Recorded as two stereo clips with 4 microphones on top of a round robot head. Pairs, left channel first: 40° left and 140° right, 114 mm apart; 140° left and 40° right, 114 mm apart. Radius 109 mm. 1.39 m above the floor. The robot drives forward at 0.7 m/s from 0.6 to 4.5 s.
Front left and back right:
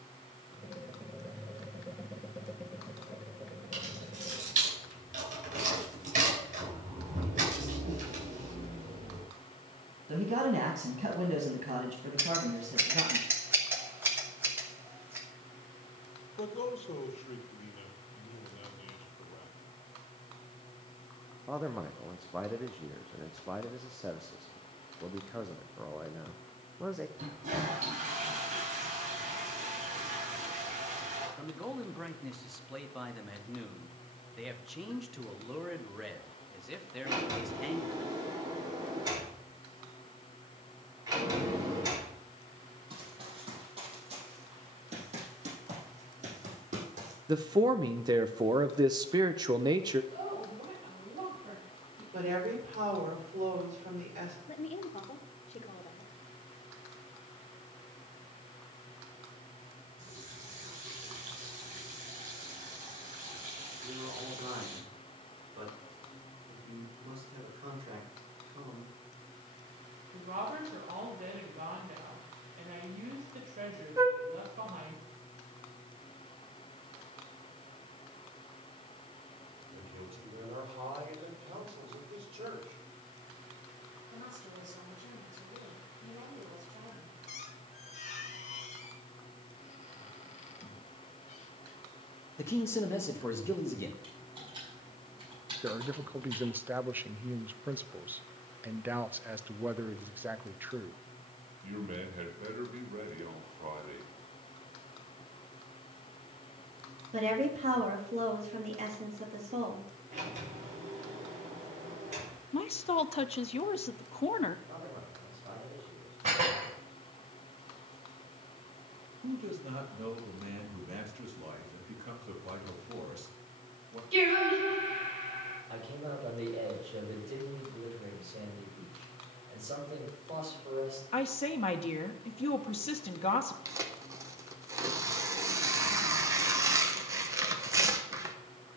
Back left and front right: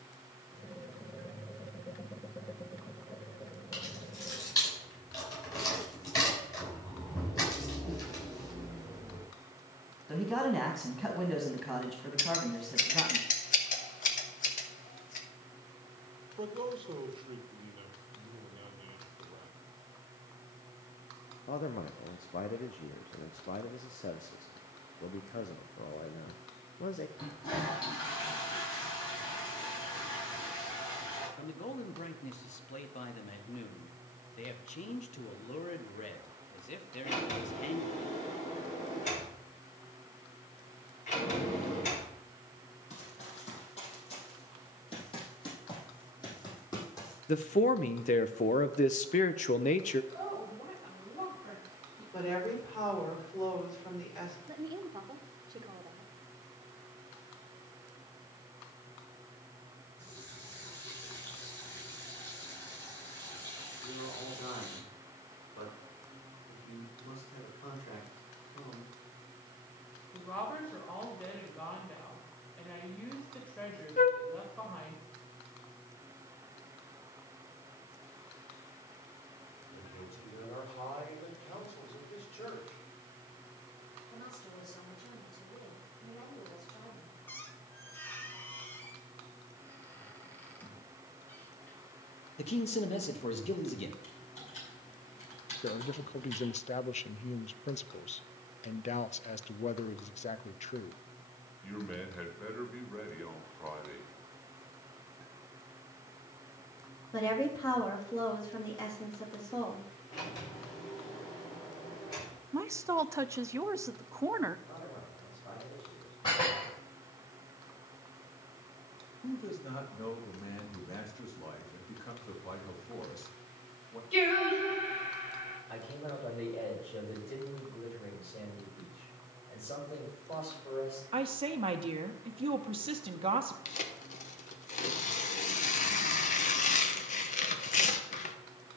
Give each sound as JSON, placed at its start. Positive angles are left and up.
{"t": 3.7, "sound": "keys jangling", "azimuth_deg": -155, "distance_m": 5.5}
{"t": 10.1, "sound": "a man speaking", "azimuth_deg": -130, "distance_m": 2.5}
{"t": 12.2, "sound": "scissors", "azimuth_deg": 145, "distance_m": 1.4}
{"t": 16.4, "sound": "a man speaking", "azimuth_deg": 10, "distance_m": 1.5}
{"t": 21.5, "sound": "a man speaking", "azimuth_deg": 130, "distance_m": 0.5}
{"t": 27.2, "sound": "a toilet flushing", "azimuth_deg": -165, "distance_m": 3.5}
{"t": 31.4, "sound": "a man speaking", "azimuth_deg": 130, "distance_m": 1.4}
{"t": 37.0, "sound": "a sliding door", "azimuth_deg": 160, "distance_m": 4.5}
{"t": 42.9, "sound": "running footsteps", "azimuth_deg": 170, "distance_m": 4.0}
{"t": 47.3, "sound": "a man speaking", "azimuth_deg": 165, "distance_m": 0.5}
{"t": 50.1, "sound": "a woman speaking", "azimuth_deg": -175, "distance_m": 6.5}
{"t": 52.1, "sound": "a woman speaking", "azimuth_deg": -160, "distance_m": 5.5}
{"t": 54.5, "sound": "a woman speaking", "azimuth_deg": 15, "distance_m": 1.5}
{"t": 60.0, "sound": "a running tap", "azimuth_deg": -150, "distance_m": 7.5}
{"t": 63.8, "sound": "a man speaking", "azimuth_deg": 175, "distance_m": 5.0}
{"t": 70.1, "sound": "a woman speaking", "azimuth_deg": -140, "distance_m": 2.5}
{"t": 74.0, "sound": "a flute", "azimuth_deg": 155, "distance_m": 0.6}
{"t": 79.7, "sound": "a man speaking", "azimuth_deg": 175, "distance_m": 6.5}
{"t": 84.1, "sound": "a woman speaking", "azimuth_deg": -160, "distance_m": 8.0}
{"t": 87.3, "sound": "a squeak", "azimuth_deg": 65, "distance_m": 0.8}
{"t": 92.4, "sound": "a man speaking", "azimuth_deg": 110, "distance_m": 1.6}
{"t": 94.0, "sound": "typing on a keyboard", "azimuth_deg": 170, "distance_m": 6.0}
{"t": 95.6, "sound": "a man speaking", "azimuth_deg": 145, "distance_m": 0.6}
{"t": 101.6, "sound": "a man speaking", "azimuth_deg": -140, "distance_m": 2.5}
{"t": 107.1, "sound": "a woman speaking", "azimuth_deg": -165, "distance_m": 3.0}
{"t": 110.1, "sound": "a sliding door", "azimuth_deg": -165, "distance_m": 6.5}
{"t": 112.5, "sound": "a woman speaking", "azimuth_deg": 25, "distance_m": 0.6}
{"t": 114.7, "sound": "a man speaking", "azimuth_deg": 180, "distance_m": 7.0}
{"t": 116.2, "sound": "dishes clattering", "azimuth_deg": -170, "distance_m": 4.0}
{"t": 119.2, "sound": "a man speaking", "azimuth_deg": -160, "distance_m": 2.5}
{"t": 124.1, "sound": "singing", "azimuth_deg": 180, "distance_m": 7.0}
{"t": 125.7, "sound": "a man speaking", "azimuth_deg": 180, "distance_m": 7.5}
{"t": 131.1, "sound": "a woman speaking", "azimuth_deg": 5, "distance_m": 1.3}
{"t": 133.7, "sound": "tearing paper", "azimuth_deg": 155, "distance_m": 1.1}